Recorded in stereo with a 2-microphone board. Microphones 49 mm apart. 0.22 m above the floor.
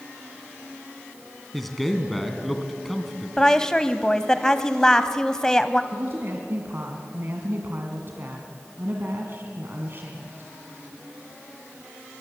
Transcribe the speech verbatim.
His game bag looked comfortable. But I assure you, boys, that as he laughs, he will say at once... It was an Anthony Pye, and Anthony Pye looked back, unabashed and unashamed.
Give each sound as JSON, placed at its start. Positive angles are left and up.
{"t": 1.5, "sound": "a man speaking", "side_deg": 5, "distance_m": 2.0}
{"t": 3.4, "sound": "a woman speaking", "side_deg": 15, "distance_m": 1.0}
{"t": 5.9, "sound": "a woman speaking", "side_deg": -50, "distance_m": 2.0}